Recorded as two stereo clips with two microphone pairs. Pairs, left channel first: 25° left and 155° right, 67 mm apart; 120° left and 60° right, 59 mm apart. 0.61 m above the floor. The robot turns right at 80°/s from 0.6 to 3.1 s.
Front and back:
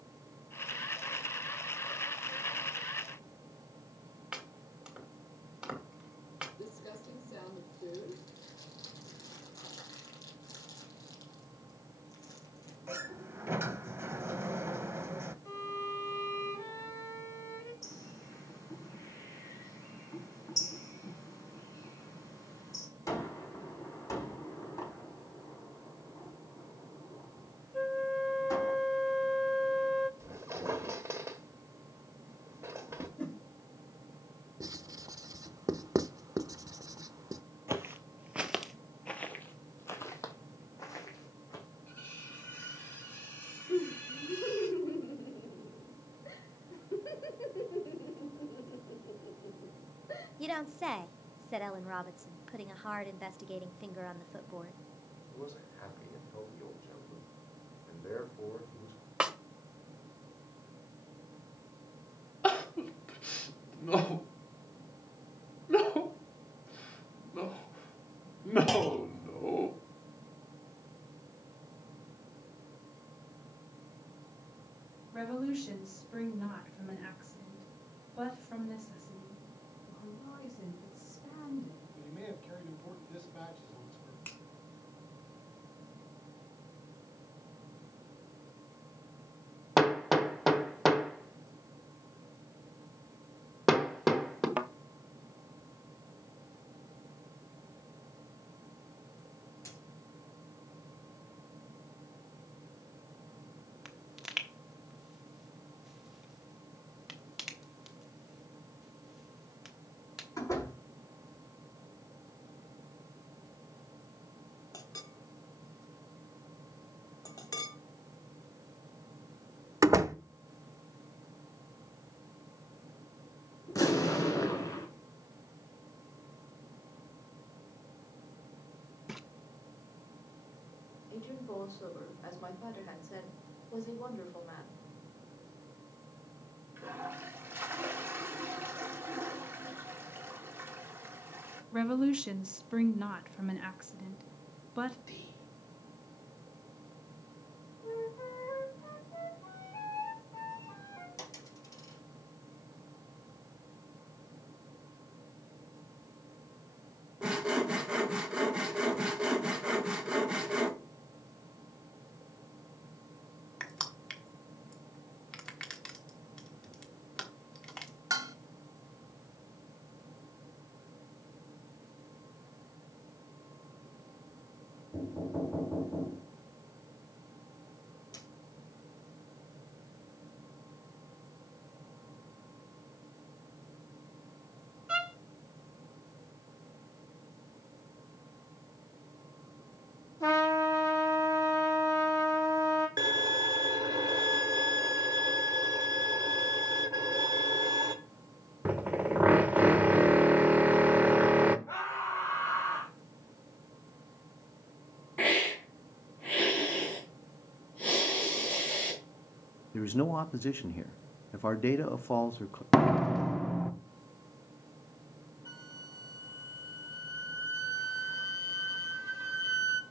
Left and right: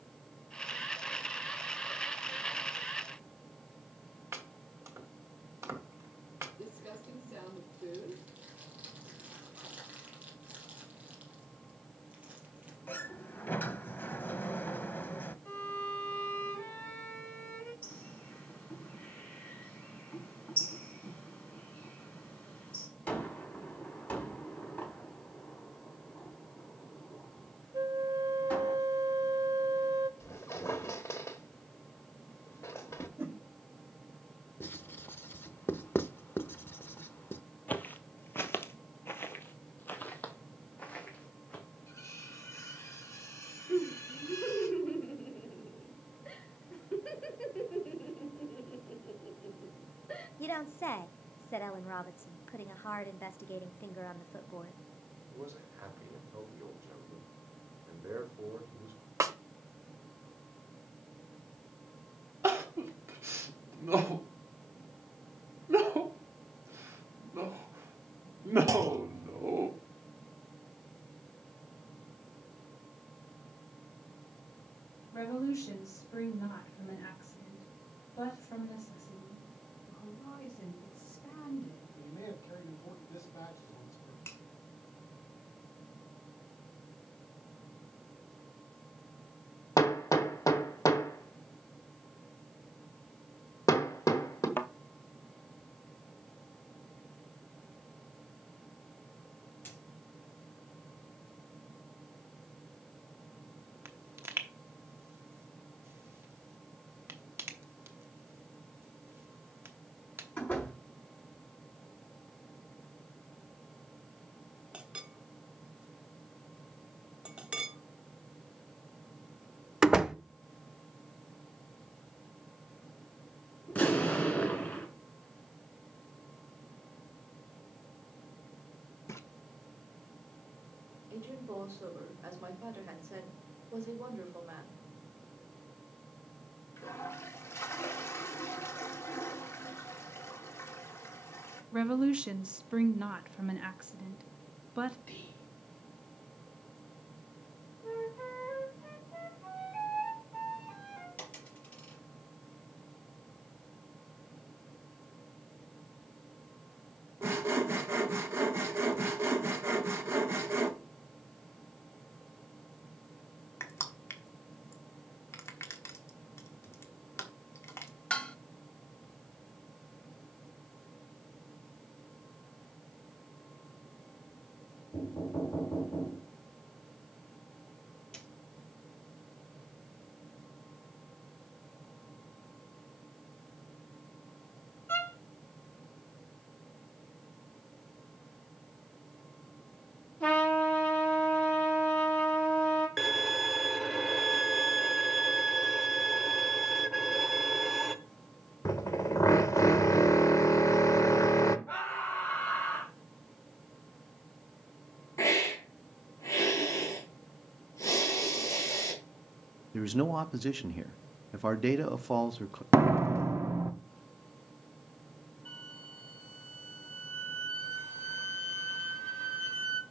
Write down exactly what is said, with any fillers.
Disgusting sound of food. You don't say, said Ellen Robinson, putting a hard investigating finger on the footboard. He was happy and healthy old gentleman, and therefore he was... No. No. No. No, no. Revolutions spring not from an accident, but from necessity. The horizon expanded. He may have carried important dispatches on his person. Adrian Bolsover, as my father had said, was a wonderful man. Revolutions spring not from an accident, but the There is no opposition here. If our data of false or...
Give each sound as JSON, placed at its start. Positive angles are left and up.
{"t": 4.3, "sound": "chopping", "azimuth_deg": -80, "distance_m": 1.9}
{"t": 6.6, "sound": "crumpling", "azimuth_deg": 5, "distance_m": 3.0}
{"t": 12.9, "sound": "a sliding door", "azimuth_deg": 165, "distance_m": 0.5}
{"t": 15.4, "sound": "a violin", "azimuth_deg": 60, "distance_m": 5.5}
{"t": 17.8, "sound": "a bird", "azimuth_deg": 50, "distance_m": 5.0}
{"t": 23.1, "sound": "a gunshot", "azimuth_deg": 55, "distance_m": 5.0}
{"t": 27.7, "sound": "a flute", "azimuth_deg": -60, "distance_m": 0.6}
{"t": 30.2, "sound": "a squeak", "azimuth_deg": 155, "distance_m": 0.9}
{"t": 33.2, "sound": "a whoosh", "azimuth_deg": -35, "distance_m": 1.5}
{"t": 34.6, "sound": "writing", "azimuth_deg": 170, "distance_m": 0.5}
{"t": 37.7, "sound": "footsteps", "azimuth_deg": 175, "distance_m": 0.9}
{"t": 41.9, "sound": "cutlery clinking", "azimuth_deg": 80, "distance_m": 4.0}
{"t": 43.7, "sound": "laughter", "azimuth_deg": 50, "distance_m": 1.5}
{"t": 50.4, "sound": "a woman speaking", "azimuth_deg": 125, "distance_m": 0.7}
{"t": 55.3, "sound": "a man speaking", "azimuth_deg": -25, "distance_m": 2.5}
{"t": 59.2, "sound": "a snare drum", "azimuth_deg": -80, "distance_m": 0.8}
{"t": 62.4, "sound": "crying", "azimuth_deg": -40, "distance_m": 1.3}
{"t": 68.7, "sound": "a clunk", "azimuth_deg": -65, "distance_m": 0.6}
{"t": 75.1, "sound": "a woman speaking", "azimuth_deg": 125, "distance_m": 2.5}
{"t": 79.9, "sound": "a woman speaking", "azimuth_deg": 45, "distance_m": 4.0}
{"t": 81.9, "sound": "a man speaking", "azimuth_deg": 100, "distance_m": 3.5}
{"t": 84.2, "sound": "a finger snap", "azimuth_deg": 85, "distance_m": 1.8}
{"t": 89.8, "sound": "hammering", "azimuth_deg": 115, "distance_m": 1.3}
{"t": 94.6, "sound": "a thud", "azimuth_deg": 145, "distance_m": 0.7}
{"t": 99.7, "sound": "a dropped coin", "azimuth_deg": 65, "distance_m": 4.0}
{"t": 103.8, "sound": "a pop", "azimuth_deg": -75, "distance_m": 1.1}
{"t": 110.4, "sound": "a door slam", "azimuth_deg": 60, "distance_m": 5.0}
{"t": 114.7, "sound": "a clink", "azimuth_deg": 10, "distance_m": 0.8}
{"t": 119.8, "sound": "a door slam", "azimuth_deg": -135, "distance_m": 0.6}
{"t": 123.7, "sound": "an explosion", "azimuth_deg": 55, "distance_m": 2.5}
{"t": 129.1, "sound": "a splash", "azimuth_deg": 120, "distance_m": 0.7}
{"t": 131.1, "sound": "a woman speaking", "azimuth_deg": -20, "distance_m": 3.0}
{"t": 136.8, "sound": "a toilet flushing", "azimuth_deg": 150, "distance_m": 0.8}
{"t": 141.7, "sound": "a woman speaking", "azimuth_deg": -95, "distance_m": 0.6}
{"t": 145.1, "sound": "whispering", "azimuth_deg": 60, "distance_m": 3.5}
{"t": 147.8, "sound": "a flute", "azimuth_deg": 25, "distance_m": 2.0}
{"t": 151.2, "sound": "a dropped coin", "azimuth_deg": 55, "distance_m": 5.0}
{"t": 157.2, "sound": "sawing", "azimuth_deg": -85, "distance_m": 1.3}
{"t": 163.6, "sound": "crushing", "azimuth_deg": 100, "distance_m": 1.3}
{"t": 168.1, "sound": "dishes clattering", "azimuth_deg": -170, "distance_m": 0.7}
{"t": 174.9, "sound": "knocking", "azimuth_deg": 90, "distance_m": 4.5}
{"t": 178.1, "sound": "a dropped coin", "azimuth_deg": 40, "distance_m": 1.9}
{"t": 184.9, "sound": "a violin", "azimuth_deg": 135, "distance_m": 0.7}
{"t": 190.2, "sound": "a trumpet", "azimuth_deg": 55, "distance_m": 4.0}
{"t": 193.0, "sound": "a violin", "azimuth_deg": -145, "distance_m": 0.9}
{"t": 198.7, "sound": "a drill", "azimuth_deg": 140, "distance_m": 0.5}
{"t": 201.7, "sound": "a scream", "azimuth_deg": 70, "distance_m": 3.5}
{"t": 205.2, "sound": "a hiss", "azimuth_deg": 90, "distance_m": 3.5}
{"t": 209.7, "sound": "a man speaking", "azimuth_deg": 20, "distance_m": 0.6}
{"t": 212.7, "sound": "a door slam", "azimuth_deg": -55, "distance_m": 0.8}
{"t": 215.4, "sound": "a flute", "azimuth_deg": 50, "distance_m": 5.0}